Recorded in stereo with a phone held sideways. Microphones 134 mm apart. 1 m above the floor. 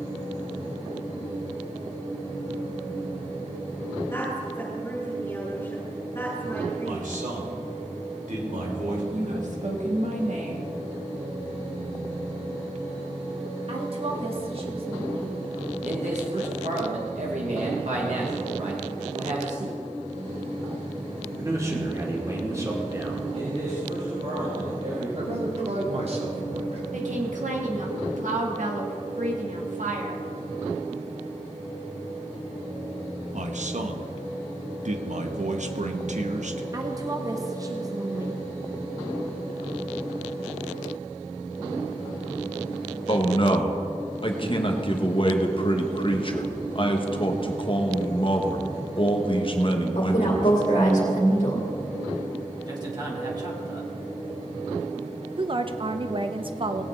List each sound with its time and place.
4.1 s a woman speaking: 25° left (ahead or behind), 5 m
6.8 s a man speaking: 75° right (ahead or behind), 3.5 m
9.1 s a woman speaking: 65° right (ahead or behind), 1.9 m
13.7 s a woman speaking: 45° right (ahead or behind), 1.9 m
15.8 s a man speaking: 60° right (ahead or behind), 1.4 m
21.4 s a man speaking: 20° right (ahead or behind), 2 m
23.3 s a man speaking: 60° right (ahead or behind), 4 m
25.1 s a man speaking: 50° right (ahead or behind), 1.8 m
26.9 s a woman speaking: 70° right (ahead or behind), 2 m
33.3 s a man speaking: 60° right (ahead or behind), 1.0 m
36.7 s a woman speaking: 25° right (ahead or behind), 0.7 m
43.1 s a man speaking: 40° left (ahead or behind), 1.1 m
50.0 s a woman speaking: 65° left (ahead or behind), 2.5 m
52.7 s a man speaking: 30° right (ahead or behind), 2 m
55.4 s a woman speaking: 40° right (ahead or behind), 0.6 m